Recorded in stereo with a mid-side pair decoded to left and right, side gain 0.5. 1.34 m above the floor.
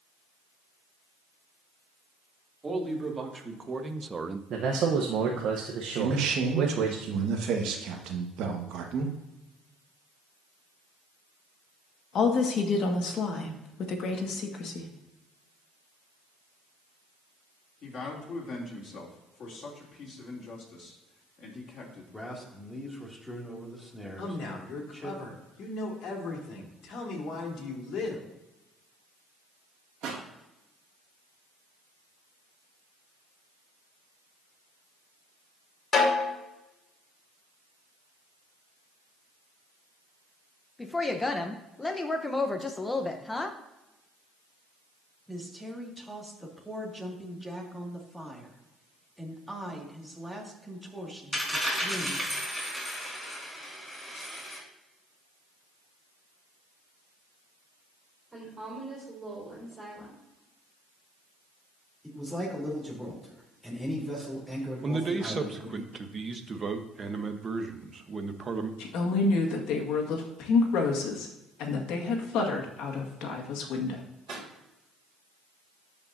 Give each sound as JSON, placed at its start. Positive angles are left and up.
{"t": 2.6, "sound": "a man speaking", "azimuth_deg": -25, "distance_m": 3.0}
{"t": 4.5, "sound": "a man speaking", "azimuth_deg": -65, "distance_m": 1.1}
{"t": 6.0, "sound": "a man speaking", "azimuth_deg": -70, "distance_m": 1.5}
{"t": 12.2, "sound": "a woman speaking", "azimuth_deg": 55, "distance_m": 1.8}
{"t": 17.8, "sound": "a man speaking", "azimuth_deg": 45, "distance_m": 3.0}
{"t": 22.1, "sound": "a man speaking", "azimuth_deg": 10, "distance_m": 2.5}
{"t": 24.2, "sound": "a man speaking", "azimuth_deg": 60, "distance_m": 2.5}
{"t": 30.0, "sound": "a pop", "azimuth_deg": -60, "distance_m": 2.5}
{"t": 35.9, "sound": "a snare drum", "azimuth_deg": 45, "distance_m": 2.0}
{"t": 40.8, "sound": "a woman speaking", "azimuth_deg": 20, "distance_m": 1.0}
{"t": 45.3, "sound": "a woman speaking", "azimuth_deg": -5, "distance_m": 2.5}
{"t": 51.3, "sound": "a dropped coin", "azimuth_deg": 5, "distance_m": 4.0}
{"t": 58.3, "sound": "a woman speaking", "azimuth_deg": -25, "distance_m": 3.5}
{"t": 62.0, "sound": "a man speaking", "azimuth_deg": 5, "distance_m": 3.5}
{"t": 64.8, "sound": "a man speaking", "azimuth_deg": -35, "distance_m": 1.1}
{"t": 68.8, "sound": "a woman speaking", "azimuth_deg": 70, "distance_m": 1.9}
{"t": 74.3, "sound": "a pop", "azimuth_deg": -50, "distance_m": 2.5}